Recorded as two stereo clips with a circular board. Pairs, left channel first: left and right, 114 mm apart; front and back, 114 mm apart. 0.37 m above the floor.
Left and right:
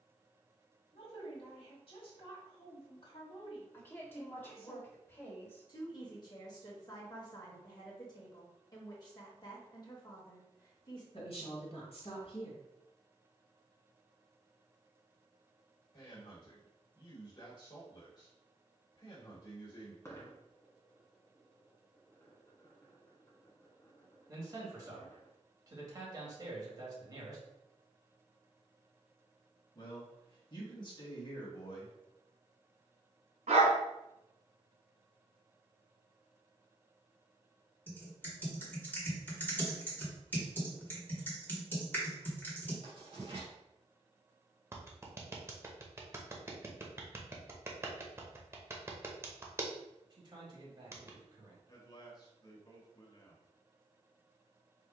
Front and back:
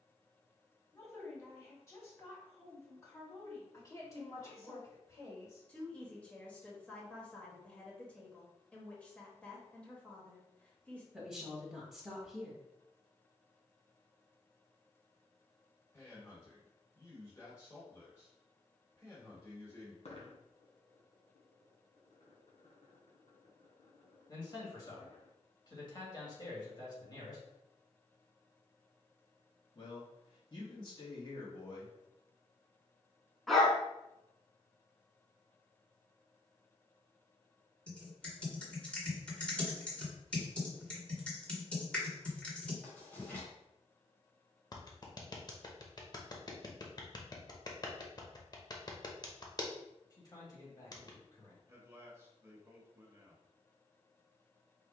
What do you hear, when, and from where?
0.9 s a woman speaking: 60° left, 1.9 m
3.7 s a woman speaking: 35° left, 1.6 m
5.7 s a woman speaking: 70° left, 1.4 m
11.1 s a woman speaking: 90° left, 1.7 m
15.9 s a man speaking: 55° left, 2 m
20.1 s a dropped coin: 25° left, 1.2 m
24.3 s a man speaking: 40° right, 1.8 m
29.8 s a man speaking: 45° left, 1.9 m
33.5 s a dog barking: 90° right, 1.0 m
37.9 s typing on a keyboard: 60° left, 1.4 m
42.8 s writing: 70° right, 2.0 m
44.7 s a clap: 35° right, 0.7 m
50.1 s a man speaking: 50° right, 1.8 m
51.7 s a man speaking: 125° left, 1.1 m